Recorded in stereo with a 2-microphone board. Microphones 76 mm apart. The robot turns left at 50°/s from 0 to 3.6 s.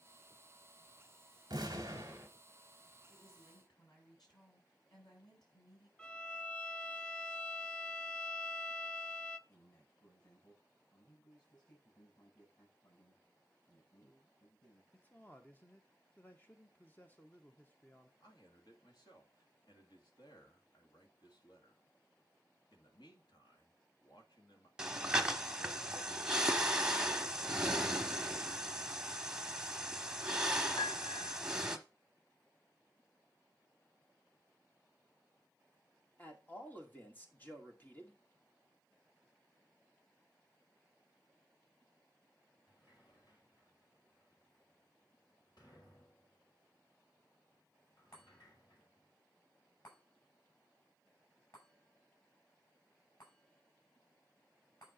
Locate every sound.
1.5 s an explosion: 115° right, 2 m; by 2.3 s 155° right, 2 m
3.1 s a woman speaking: 40° left (ahead or behind), 8.5 m; by 5.9 s 65° left (ahead or behind), 8.5 m
6.0 s a violin: 10° left (ahead or behind), 0.5 m
9.5 s a man speaking: 60° left (ahead or behind), 7.5 m
14.9 s a man speaking: 25° left (ahead or behind), 0.8 m
18.2 s a man speaking: 65° left (ahead or behind), 2.5 m
24.8 s breathing: 10° right (ahead or behind), 1.0 m
30.8 s a piano: 55° left (ahead or behind), 0.6 m
36.2 s a man speaking: 25° left (ahead or behind), 2 m
42.7 s a sliding door: 80° left, 4 m
48.1 s a chime: 50° left (ahead or behind), 6 m